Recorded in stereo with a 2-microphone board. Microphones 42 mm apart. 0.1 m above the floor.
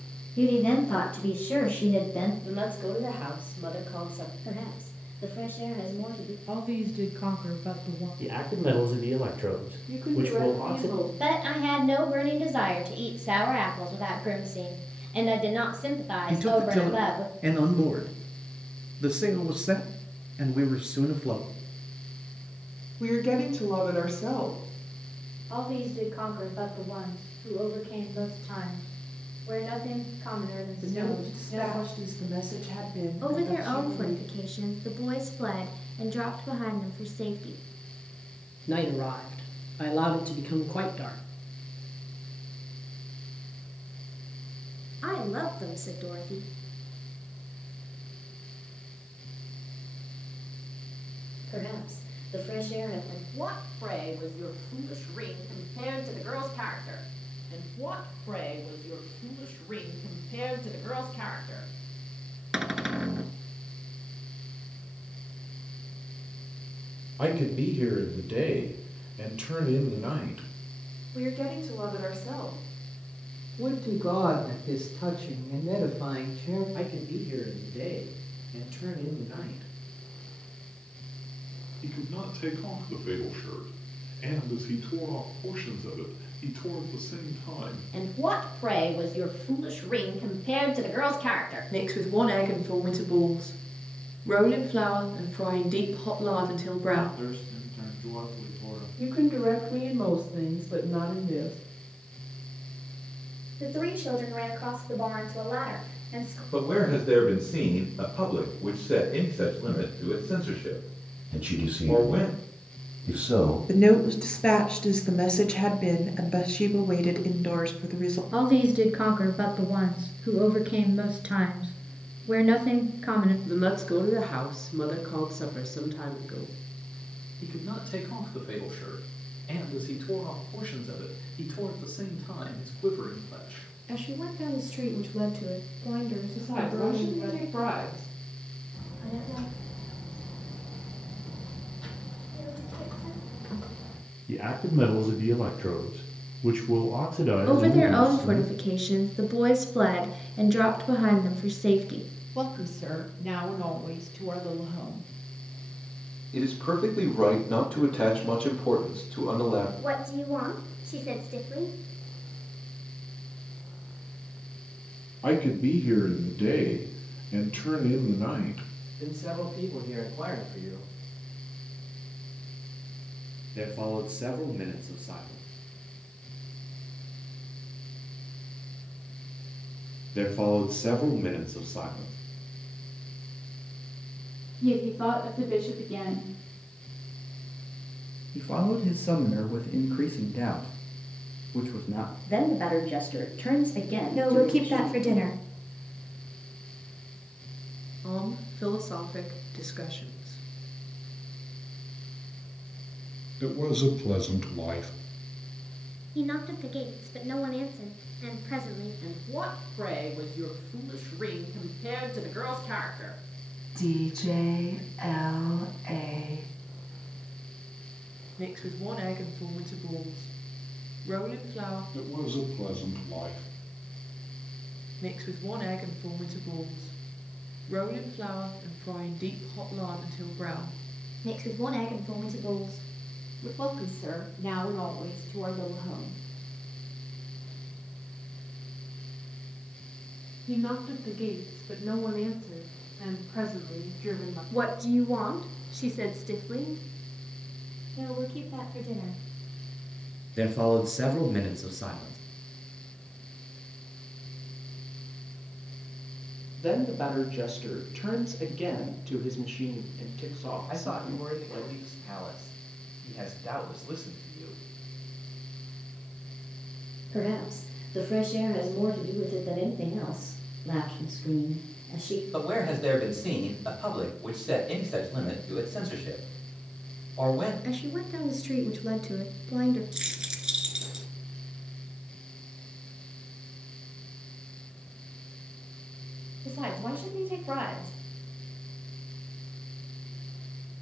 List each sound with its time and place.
0.4 s a woman speaking: 30° left (ahead or behind), 2 m
2.4 s a woman speaking: 35° right (ahead or behind), 2.5 m
4.4 s a woman speaking: 50° left (ahead or behind), 2 m
6.5 s a woman speaking: 30° right (ahead or behind), 1.5 m
8.2 s a man speaking: 50° right (ahead or behind), 1.9 m
9.9 s a woman speaking: 40° right (ahead or behind), 2.5 m
11.2 s a woman speaking: 25° right (ahead or behind), 2.5 m
16.3 s a man speaking: 20° right (ahead or behind), 1.3 m
23.0 s a woman speaking: 10° left (ahead or behind), 3 m
25.5 s a woman speaking: 15° right (ahead or behind), 4.5 m
30.8 s a woman speaking: 30° right (ahead or behind), 4.5 m
33.2 s a woman speaking: 5° left (ahead or behind), 1.1 m
38.7 s a man speaking: 35° left (ahead or behind), 1.5 m
45.0 s a woman speaking: centre (ahead or behind), 1.2 m
51.5 s a woman speaking: 50° left (ahead or behind), 2.5 m
53.1 s a woman speaking: 5° right (ahead or behind), 4 m
57.5 s a woman speaking: 40° left (ahead or behind), 2.5 m
62.5 s a cupboard door: 10° right (ahead or behind), 0.6 m
67.2 s a man speaking: 25° right (ahead or behind), 2.5 m
71.1 s a woman speaking: 15° left (ahead or behind), 3.5 m
73.6 s a man speaking: 20° left (ahead or behind), 3.5 m
76.7 s a man speaking: 20° right (ahead or behind), 2 m
81.8 s a man speaking: 25° left (ahead or behind), 2.5 m
87.9 s a woman speaking: 15° left (ahead or behind), 2.5 m
91.7 s a woman speaking: 20° left (ahead or behind), 1.6 m
97.2 s a man speaking: 45° left (ahead or behind), 3 m
99.0 s a woman speaking: 25° right (ahead or behind), 4 m
103.6 s a woman speaking: 35° right (ahead or behind), 2.5 m
106.5 s a man speaking: 10° left (ahead or behind), 4 m
111.3 s a man speaking: 25° right (ahead or behind), 3 m
113.7 s a woman speaking: 25° left (ahead or behind), 1.4 m
118.3 s a woman speaking: 30° right (ahead or behind), 1.1 m
123.5 s a woman speaking: 10° left (ahead or behind), 1.1 m
127.4 s a man speaking: 25° left (ahead or behind), 3.5 m
133.9 s a woman speaking: 15° right (ahead or behind), 2.5 m
136.3 s a woman speaking: 15° left (ahead or behind), 2 m
138.7 s a child speaking: 15° left (ahead or behind), 3.5 m
144.3 s a man speaking: 20° left (ahead or behind), 1.6 m
147.5 s a woman speaking: centre (ahead or behind), 1.2 m
152.3 s a woman speaking: 5° left (ahead or behind), 2.5 m
156.3 s a man speaking: 20° left (ahead or behind), 3 m
159.8 s a woman speaking: 25° right (ahead or behind), 1.8 m
165.2 s a man speaking: 45° left (ahead or behind), 2 m
169.0 s a man speaking: centre (ahead or behind), 4.5 m
173.6 s a man speaking: 30° right (ahead or behind), 2.0 m
180.2 s a man speaking: 25° left (ahead or behind), 2.5 m
184.6 s a woman speaking: 15° left (ahead or behind), 4.5 m
188.3 s a man speaking: 45° left (ahead or behind), 1.8 m
192.3 s a woman speaking: 45° left (ahead or behind), 2 m
194.2 s a woman speaking: 10° right (ahead or behind), 1.6 m
198.0 s a woman speaking: 10° left (ahead or behind), 1.3 m
203.4 s a man speaking: 10° left (ahead or behind), 1.3 m
206.2 s a woman speaking: 10° right (ahead or behind), 1.2 m
209.0 s a woman speaking: 15° right (ahead or behind), 1.5 m
213.8 s a woman speaking: 15° left (ahead or behind), 4.5 m
218.4 s a woman speaking: 20° right (ahead or behind), 1.2 m
221.9 s a man speaking: 25° left (ahead or behind), 2.5 m
225.0 s a woman speaking: 20° right (ahead or behind), 1.1 m
231.2 s a woman speaking: 10° left (ahead or behind), 1.7 m
233.6 s a woman speaking: 50° left (ahead or behind), 2 m
240.5 s a woman speaking: 10° right (ahead or behind), 4.5 m
244.5 s a woman speaking: 5° right (ahead or behind), 1.2 m
248.0 s a woman speaking: centre (ahead or behind), 3 m
250.4 s a man speaking: centre (ahead or behind), 1.6 m
256.6 s a woman speaking: 5° right (ahead or behind), 3 m
260.7 s a man speaking: 15° right (ahead or behind), 3.5 m
267.1 s a woman speaking: 5° left (ahead or behind), 1.9 m
272.3 s a man speaking: centre (ahead or behind), 4.5 m
277.6 s a woman speaking: centre (ahead or behind), 1.3 m
279.9 s keys jangling: 20° right (ahead or behind), 0.8 m
286.4 s a woman speaking: 50° right (ahead or behind), 2.5 m